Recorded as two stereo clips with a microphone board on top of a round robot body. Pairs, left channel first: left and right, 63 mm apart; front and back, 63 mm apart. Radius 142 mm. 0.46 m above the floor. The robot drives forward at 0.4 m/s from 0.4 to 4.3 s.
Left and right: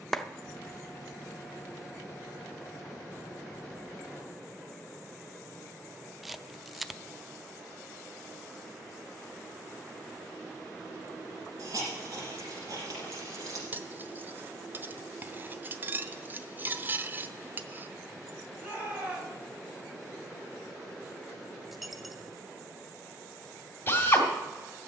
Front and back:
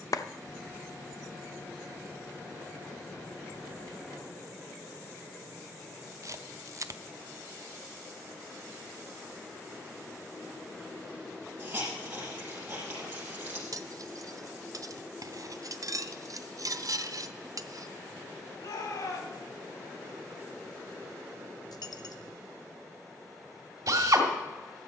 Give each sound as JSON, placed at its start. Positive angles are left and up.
{"t": 0.1, "sound": "a clap", "azimuth_deg": 5, "distance_m": 0.9}
{"t": 6.2, "sound": "a camera shutter", "azimuth_deg": 180, "distance_m": 0.8}
{"t": 11.6, "sound": "a hiss", "azimuth_deg": -120, "distance_m": 5.5}
{"t": 13.7, "sound": "cutlery clinking", "azimuth_deg": -150, "distance_m": 0.8}
{"t": 18.6, "sound": "a shout", "azimuth_deg": -25, "distance_m": 5.0}
{"t": 21.7, "sound": "a dropped coin", "azimuth_deg": 0, "distance_m": 1.0}
{"t": 23.9, "sound": "a drill", "azimuth_deg": 150, "distance_m": 2.5}